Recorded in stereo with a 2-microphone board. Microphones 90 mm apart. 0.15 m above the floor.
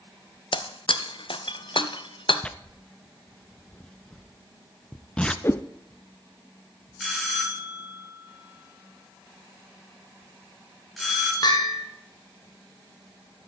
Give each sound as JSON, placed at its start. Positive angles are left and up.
{"t": 0.5, "sound": "breaking glass", "side_deg": 65, "distance_m": 1.0}
{"t": 2.4, "sound": "tearing paper", "side_deg": 10, "distance_m": 0.8}
{"t": 5.4, "sound": "a whoosh", "side_deg": 25, "distance_m": 0.7}
{"t": 7.0, "sound": "a bell", "side_deg": 0, "distance_m": 3.0}
{"t": 11.4, "sound": "a bell", "side_deg": 50, "distance_m": 3.0}